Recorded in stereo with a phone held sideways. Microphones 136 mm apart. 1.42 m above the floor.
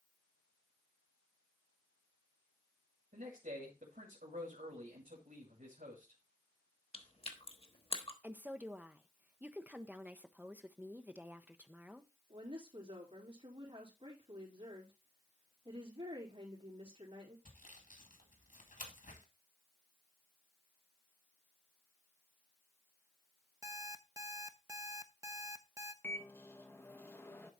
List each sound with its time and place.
3.1 s a man speaking: 85° right, 2 m
6.9 s chewing: 45° left (ahead or behind), 1.1 m
8.2 s a woman speaking: 15° right (ahead or behind), 0.7 m
12.3 s a woman speaking: 55° right (ahead or behind), 3.5 m
17.4 s sawing: 75° left (ahead or behind), 2.0 m
23.6 s an alarm clock: 25° right (ahead or behind), 0.7 m
26.0 s a microwave: 20° left (ahead or behind), 1.0 m